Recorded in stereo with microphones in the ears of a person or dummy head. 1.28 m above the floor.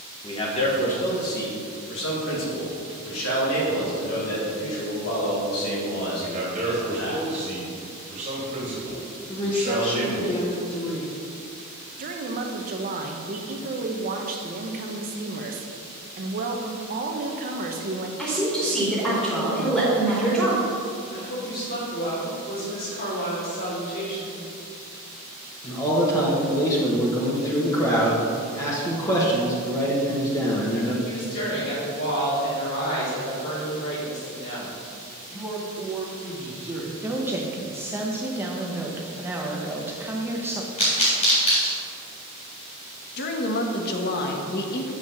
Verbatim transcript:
We have therefore still to seek for some principle which shall enable us to know that in the future will follow the same laws. We have therefore still to seek for some principle which shall enable us. During the month of July, we eagerly watched the incoming steamers and welcomed all newcomers who went. I seem to see that after all, it'll let the matter drop. I hope you slept well, was Miss Carlisle's salutation. And all the time, policemen were going through the crowd, asking questions and writing things down in their notes. She was staring at the wall, and her eyes had burned the brightness down. Bill Jenkins sends me down a note an hour ago to come here to supper. During the month of July, we eat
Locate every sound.
0.2 s a man speaking: 25° left (ahead or behind), 1.6 m; by 7.2 s 80° left, 6 m
6.2 s a man speaking: 40° right (ahead or behind), 3 m
9.3 s a woman speaking: 30° left (ahead or behind), 1.0 m
12.0 s a woman speaking: 45° right (ahead or behind), 1.0 m
18.2 s a woman speaking: 5° left (ahead or behind), 2.5 m
21.1 s a woman speaking: 45° left (ahead or behind), 3.5 m
25.6 s a man speaking: 20° left (ahead or behind), 1.4 m
31.0 s a woman speaking: 60° left (ahead or behind), 3.5 m
35.3 s a man speaking: 10° right (ahead or behind), 2 m
37.0 s a woman speaking: 15° right (ahead or behind), 1.0 m
40.8 s a pop: 35° left (ahead or behind), 3.5 m
43.2 s a woman speaking: 55° left (ahead or behind), 1.2 m